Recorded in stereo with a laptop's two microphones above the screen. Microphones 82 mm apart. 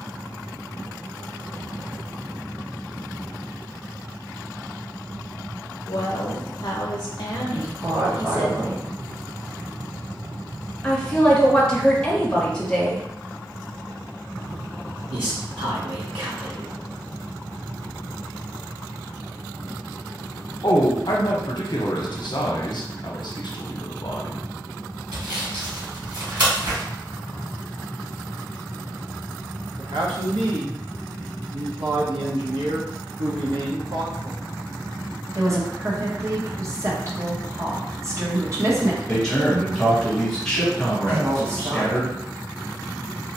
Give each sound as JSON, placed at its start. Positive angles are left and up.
{"t": 5.9, "sound": "a woman speaking", "side_deg": 75, "distance_m": 0.6}
{"t": 7.5, "sound": "a woman speaking", "side_deg": -45, "distance_m": 1.0}
{"t": 10.8, "sound": "a woman speaking", "side_deg": 10, "distance_m": 0.8}
{"t": 15.1, "sound": "a man speaking", "side_deg": -80, "distance_m": 1.8}
{"t": 20.6, "sound": "a man speaking", "side_deg": 65, "distance_m": 0.7}
{"t": 25.1, "sound": "sawing", "side_deg": -60, "distance_m": 1.9}
{"t": 29.8, "sound": "a man speaking", "side_deg": -80, "distance_m": 0.9}
{"t": 35.4, "sound": "a woman speaking", "side_deg": -35, "distance_m": 0.8}
{"t": 39.1, "sound": "a man speaking", "side_deg": 10, "distance_m": 1.1}
{"t": 41.1, "sound": "a man speaking", "side_deg": -30, "distance_m": 1.1}